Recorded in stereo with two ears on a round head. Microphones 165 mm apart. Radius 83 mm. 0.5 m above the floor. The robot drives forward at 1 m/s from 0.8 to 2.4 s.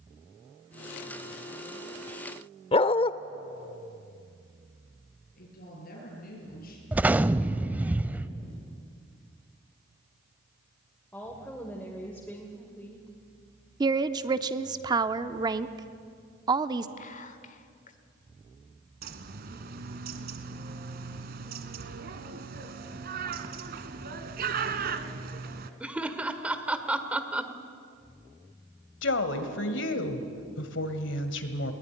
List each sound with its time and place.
2.7 s a dog barking: 30° left (ahead or behind), 0.6 m
5.4 s a woman speaking: 55° left (ahead or behind), 9.5 m
6.9 s a gunshot: 10° right (ahead or behind), 0.6 m
11.1 s a woman speaking: 5° left (ahead or behind), 2 m
13.8 s a woman speaking: 20° right (ahead or behind), 0.7 m
17.0 s whispering: 45° left (ahead or behind), 1.6 m
19.0 s a bird: 55° right (ahead or behind), 1.4 m
25.8 s laughter: 5° right (ahead or behind), 1.6 m
29.0 s a woman speaking: 75° left (ahead or behind), 2 m